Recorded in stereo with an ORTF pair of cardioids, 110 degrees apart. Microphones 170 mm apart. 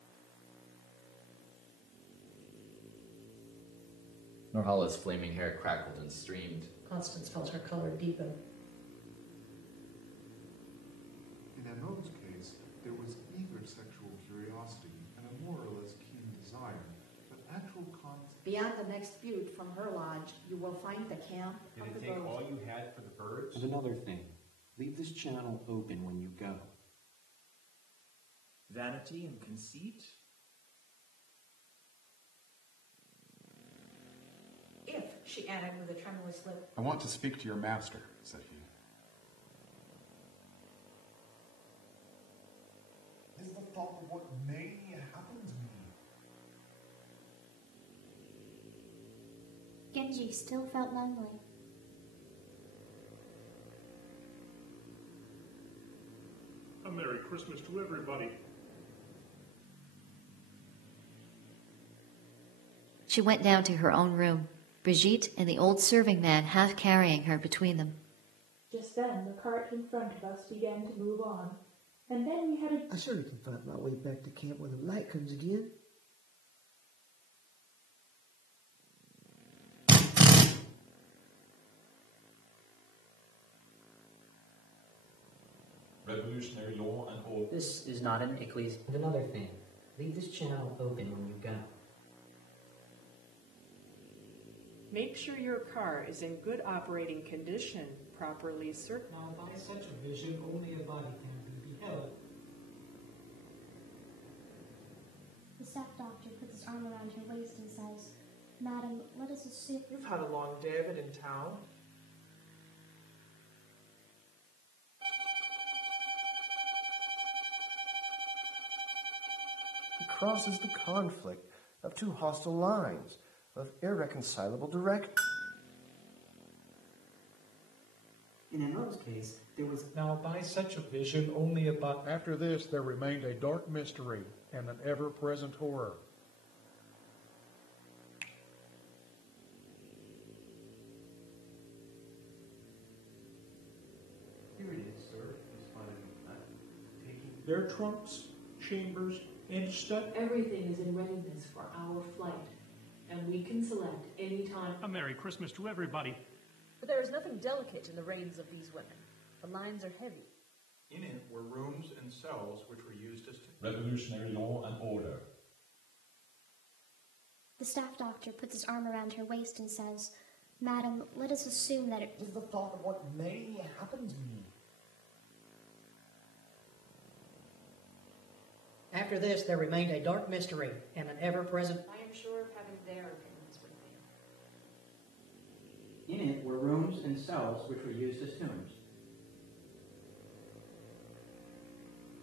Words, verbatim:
Norhala's flaming hair crackled and streamed. Constance felt her color deepen. In Eno's case, there was eager sexual curiosity and a more or less keen desire, but actual contact... Beyond the next butte from her lodge, you will find the camp Did of the birds. Did it take all you had for the birds? There's another thing. Leave this channel open when you go. Vanity and conceit? If, she added with a tremulous lip. I want to speak to your master, said he. Is the thought of what may happen to me? Genji still felt lonely. A Merry Christmas to everybody. She went down to her own room, Brigitte and the old serving man half carrying her between them. Just then the cart in front of us began to move on, and then we had a... I surely can find my way back to camp when the light comes again. Revolutionary law and all. This is not an ecclesiastic. And another thing, leave this channel open when you go. Make sure your car is in good operating condition, properly circulated. Now, by such a vision, only a body can be beheld. The staff doctor puts his arm around her waist and says, Madam, let us assume... You've had a long day of it in town. He crosses the conflict of two hostile lines, of irreconcilable direct. In Eno's case, there was... Now, by such a vision, only about... After this, there remained a dark mystery and an ever-present horror. Here it is, sir. Taking their trunks, chambers, and stuff. Everything is in readiness for our flight. And we can select any time. A Merry Christmas to everybody. But there is nothing delicate in the reins of these women. The lines are heavy. In it were rooms and cells which were used as revolutionary law and order. The staff doctor puts his arm around her waist and says, Madam, let us assume that it is the thought of what may happen to me. After this, there remained a dark mystery and an ever-present... I am sure of having their opinions with me. In it were rooms and cells which were used as tombs.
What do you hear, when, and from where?
4.5 s a man speaking: 20° right, 1.0 m; by 6.7 s 65° right, 3 m
6.8 s a woman speaking: 50° right, 4 m
11.5 s a man speaking: 65° right, 3 m
18.4 s a woman speaking: 65° right, 1.6 m
21.8 s a man speaking: 50° right, 4.5 m
23.6 s a man speaking: 60° right, 1.4 m
28.7 s a man speaking: 30° right, 2.5 m
34.9 s a woman speaking: 65° right, 4.5 m
36.8 s a man speaking: 25° right, 1.4 m
43.4 s a man speaking: 55° right, 5.5 m
49.9 s a woman speaking: 60° right, 1.4 m
56.8 s a man speaking: 35° right, 3 m
63.1 s a woman speaking: 65° right, 0.5 m
68.7 s a woman speaking: 30° right, 3 m
72.9 s a man speaking: 25° right, 0.8 m
79.9 s a drill: 30° right, 1.2 m
86.0 s a man speaking: 65° right, 6 m
87.5 s a man speaking: 70° right, 1.9 m
88.9 s a man speaking: 60° right, 4.5 m
94.9 s a woman speaking: 55° right, 1.2 m
99.1 s a man speaking: 45° right, 5.5 m
105.6 s a woman speaking: 30° right, 1.6 m
109.9 s a woman speaking: 50° right, 1.9 m
115.0 s a violin: 35° right, 0.6 m
120.0 s a man speaking: 10° right, 0.8 m
125.2 s a bell: 5° right, 0.8 m
128.5 s a man speaking: 45° right, 5 m
129.9 s a man speaking: 50° right, 2.5 m
132.0 s a man speaking: 10° left, 0.5 m
138.2 s a finger snap: 10° right, 0.9 m
144.6 s a man speaking: 60° right, 4.5 m
147.4 s a man speaking: 35° right, 3.5 m
150.1 s a woman speaking: 65° right, 3.5 m
154.8 s a man speaking: 5° right, 0.9 m
156.8 s a woman speaking: 20° right, 0.9 m
160.9 s a man speaking: 55° right, 3.5 m
163.6 s a man speaking: 55° right, 5.5 m
167.6 s a woman speaking: 60° right, 0.9 m
172.2 s a man speaking: 35° right, 5.5 m
178.9 s a man speaking: 45° right, 1.8 m
181.9 s a woman speaking: 65° right, 5.5 m
186.1 s a man speaking: 70° right, 2.5 m